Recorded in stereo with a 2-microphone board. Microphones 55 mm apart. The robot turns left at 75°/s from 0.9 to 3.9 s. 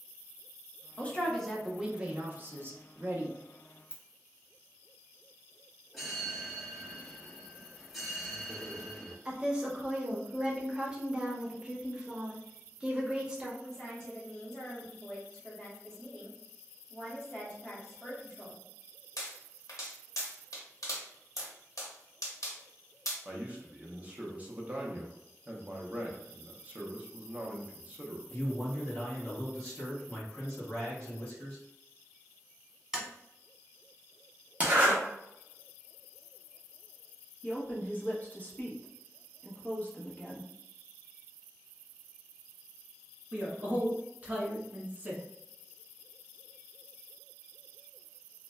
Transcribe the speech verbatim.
Ostrog is at the Windvane offices, ready. At this, Okoyo, who had been crouching down like a drooping flower, gave a great start. Scientific means are employed to prevent this meeting. One is said to practice birth control. I used to be in the service of a daimyo, and my rank in that service was not inconsiderable. Do you wonder that I am a little disturbed, my prince of rags and whiskers? He opened his lips to speak and closed them again. We are old, tired, and sick.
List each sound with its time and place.
1.0 s a man speaking: 45° left, 0.6 m; by 3.4 s 135° right, 0.6 m
3.9 s a ringtone: 30° left (ahead or behind), 0.5 m
5.9 s a bell: 5° right (ahead or behind), 1.3 m
9.2 s a woman speaking: 15° right (ahead or behind), 0.7 m
13.6 s a woman speaking: 15° left (ahead or behind), 1.4 m
19.2 s a pop: 80° left, 1.0 m
23.2 s a man speaking: 25° right (ahead or behind), 0.6 m
28.3 s a man speaking: 15° left (ahead or behind), 1.5 m
32.9 s tapping: 5° right (ahead or behind), 1.1 m
34.6 s a zipper: 25° right (ahead or behind), 0.8 m
37.4 s a woman speaking: 25° left (ahead or behind), 0.7 m
43.3 s a man speaking: 25° right (ahead or behind), 1.2 m